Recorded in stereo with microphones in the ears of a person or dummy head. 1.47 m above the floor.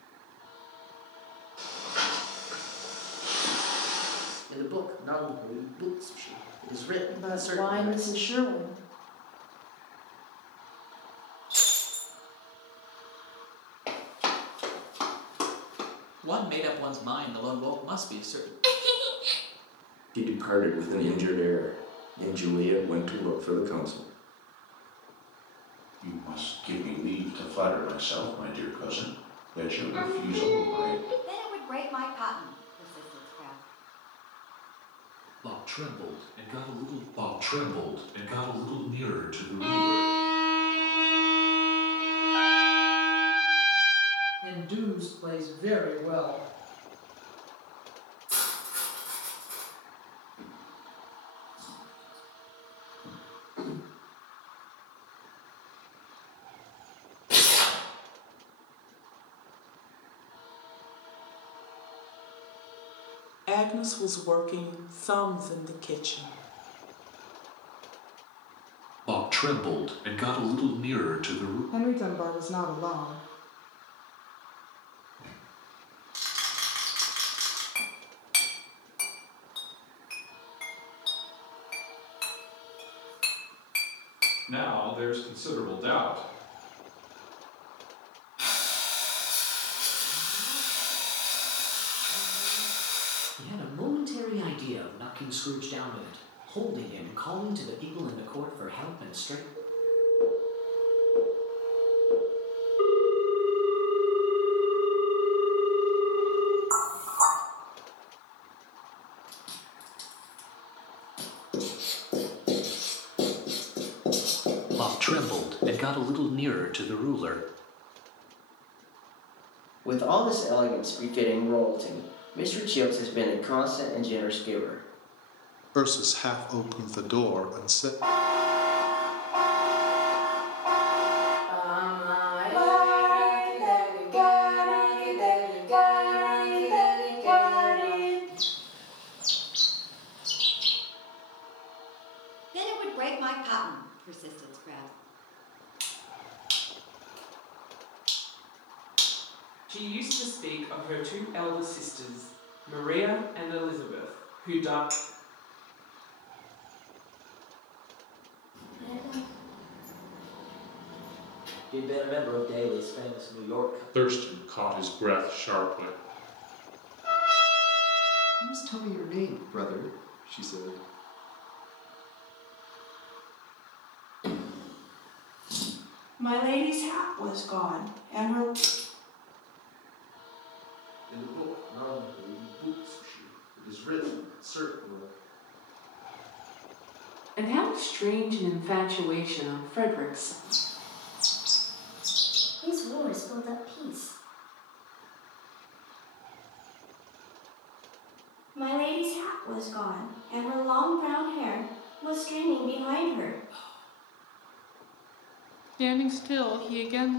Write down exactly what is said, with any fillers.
In the book, Nalgiri books, it is written. But why Missus Sherwin? One made up one's mind, the lone wolf must be certain. He departed with an injured heir, and Juliet went to look for the council. You must give me leave to flatter myself, my dear cousin, that your refusal of my... Then it would break my cotton, persisted Scrap. Bob trembled and got a little... Bob trembled and got a little nearer to the ruler. And Dooms plays very well. Agnes was working thumbs in the kitchen. Bob trembled and got a little nearer to the room. Henry Dunbar was not alone. Now there's considerable doubt. He had a momentary idea of knocking Scrooge down with it, holding him and calling to the people in the court for help and strength. Trembled and got a little nearer to the ruler. With all this elegance befitting royalty, Mister Childs has been a constant and generous giver. Ursus half opened the door and said, Then it would break my cotton, persisted Scrap. She used to speak of her two elder sisters, Maria and Elizabeth, who died. He'd been a member of Daly's famous New York. Thurston caught his breath sharply. You must tell me your name, brother, she said. My lady's hat was gone, and her... In the book, Nalgiri books, it is written, certainly. And how strange an infatuation on Frederick's. His wars build up peace. My lady's hat was gone, and her long brown hair was streaming behind her. Standing still, he again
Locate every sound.
1.6 s breathing: 45° right (ahead or behind), 2.5 m
4.5 s a man speaking: 70° right (ahead or behind), 0.7 m
7.1 s a woman speaking: centre (ahead or behind), 0.6 m
11.5 s breaking glass: 30° right (ahead or behind), 1.5 m
13.9 s running footsteps: 5° right (ahead or behind), 2.0 m; by 15.9 s 5° left (ahead or behind), 3 m
16.2 s a man speaking: 80° right, 0.5 m
18.6 s a giggle: 50° right (ahead or behind), 0.5 m
20.1 s a man speaking: 85° right, 0.9 m
26.0 s a man speaking: 25° right (ahead or behind), 1.9 m
29.9 s singing: 5° left (ahead or behind), 1.1 m
31.3 s a woman speaking: 5° right (ahead or behind), 0.7 m
35.4 s a man speaking: 5° right (ahead or behind), 1.9 m
37.1 s a man speaking: 35° right (ahead or behind), 1.9 m
39.6 s a violin: 15° right (ahead or behind), 1.2 m
42.3 s a trumpet: 5° left (ahead or behind), 0.6 m
44.4 s a woman speaking: 45° right (ahead or behind), 0.8 m
48.3 s cutlery clinking: 25° right (ahead or behind), 1.3 m
50.4 s a drawer: 45° right (ahead or behind), 1.8 m
57.3 s tearing paper: 45° left (ahead or behind), 1.0 m
63.5 s a woman speaking: 85° left, 0.6 m
69.1 s a man speaking: 5° left (ahead or behind), 1.1 m
71.7 s a woman speaking: 25° left (ahead or behind), 0.7 m
75.2 s ticking: 20° right (ahead or behind), 0.6 m
77.8 s a clink: 10° left (ahead or behind), 1.5 m
84.5 s a man speaking: 50° right (ahead or behind), 1.5 m
88.4 s breathing: 50° left (ahead or behind), 1.7 m
93.4 s a man speaking: 30° right (ahead or behind), 0.7 m
99.5 s an alarm: 60° right (ahead or behind), 2.5 m
102.8 s a ringtone: 5° left (ahead or behind), 0.8 m
106.7 s knocking: 30° right (ahead or behind), 0.6 m
109.3 s chewing: 20° left (ahead or behind), 1.9 m
111.5 s writing: 40° left (ahead or behind), 1.3 m
114.8 s a man speaking: centre (ahead or behind), 0.6 m
119.8 s a man speaking: 35° left (ahead or behind), 1.1 m
125.8 s a man speaking: 70° left (ahead or behind), 0.6 m
128.0 s a buzzer: 15° right (ahead or behind), 0.5 m
131.5 s singing: centre (ahead or behind), 1.1 m
138.3 s a bird: 15° left (ahead or behind), 1.2 m
142.5 s a woman speaking: 35° right (ahead or behind), 0.9 m
145.8 s a finger snap: 35° right (ahead or behind), 1.0 m
149.7 s a woman speaking: 5° right (ahead or behind), 1.6 m
154.9 s a clink: 55° right (ahead or behind), 0.9 m
158.5 s a child speaking: 20° left (ahead or behind), 2.5 m
161.7 s a man speaking: 20° right (ahead or behind), 2.0 m
163.9 s a man speaking: 45° right (ahead or behind), 0.9 m
167.0 s a trumpet: 50° right (ahead or behind), 2.5 m
168.4 s a man speaking: 60° left (ahead or behind), 1.7 m
174.2 s a drawer: 20° left (ahead or behind), 0.7 m
176.2 s a woman speaking: 30° left (ahead or behind), 2.5 m
178.6 s scissors: 35° right (ahead or behind), 0.8 m
181.1 s a man speaking: 70° right (ahead or behind), 1.4 m
184.0 s a whoosh: 15° right (ahead or behind), 1.8 m
187.4 s a woman speaking: 20° left (ahead or behind), 2 m
190.4 s a bird: 35° left (ahead or behind), 1.5 m
192.6 s a woman speaking: 5° right (ahead or behind), 1.4 m
198.6 s a woman speaking: 40° right (ahead or behind), 2.5 m
203.5 s whispering: 40° left (ahead or behind), 1.6 m
205.8 s a woman speaking: 65° left (ahead or behind), 0.5 m